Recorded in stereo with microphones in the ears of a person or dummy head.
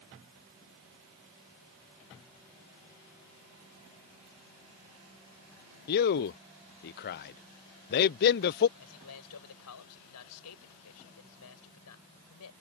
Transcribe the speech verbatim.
You, he cried. They've been before. As he glanced over the columns, he could not escape the conviction that his master could not permit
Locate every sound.
5.9 s a man speaking: 50° left (ahead or behind)
8.8 s a man speaking: 80° left